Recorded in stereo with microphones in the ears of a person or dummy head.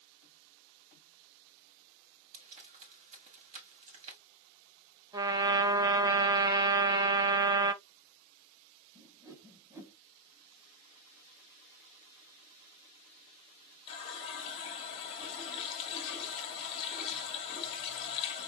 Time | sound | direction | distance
2.3 | frying | 40° right (ahead or behind) | 4 m
5.1 | a trumpet | 20° right (ahead or behind) | 1.4 m
8.9 | a whoosh | 20° right (ahead or behind) | 2 m
13.9 | a running tap | 35° left (ahead or behind) | 1.9 m